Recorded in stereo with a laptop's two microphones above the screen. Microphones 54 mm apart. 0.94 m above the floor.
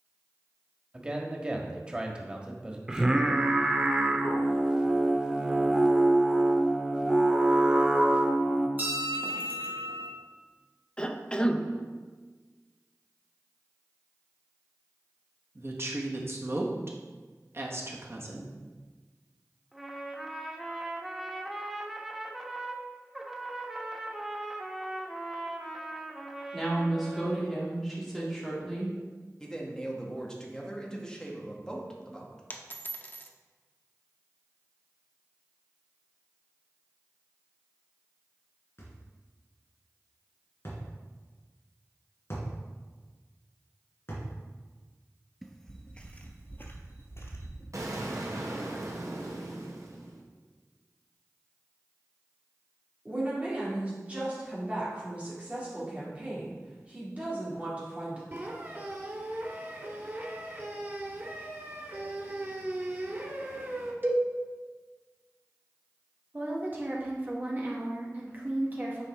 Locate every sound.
0.9 s a man speaking: 15° right (ahead or behind), 1.4 m
2.9 s singing: 15° right (ahead or behind), 0.6 m
8.8 s a bell: 30° right (ahead or behind), 1.2 m
11.0 s a cough: 15° left (ahead or behind), 0.7 m
15.6 s a woman speaking: 45° right (ahead or behind), 1.3 m
19.7 s a trumpet: 5° right (ahead or behind), 0.8 m
26.5 s a woman speaking: centre (ahead or behind), 1.7 m
29.4 s a man speaking: 10° left (ahead or behind), 1.0 m
32.5 s a dropped coin: 30° left (ahead or behind), 0.5 m
38.8 s a thud: 45° left (ahead or behind), 2.5 m
45.4 s footsteps: 5° right (ahead or behind), 1.0 m; by 47.6 s 55° left (ahead or behind), 1.7 m
47.7 s an explosion: 60° right (ahead or behind), 1.1 m
53.0 s a woman speaking: 25° right (ahead or behind), 1.9 m
58.3 s a squeak: 40° right (ahead or behind), 1.7 m
64.0 s a cowbell: 40° right (ahead or behind), 1.3 m
66.3 s a woman speaking: 30° right (ahead or behind), 1.3 m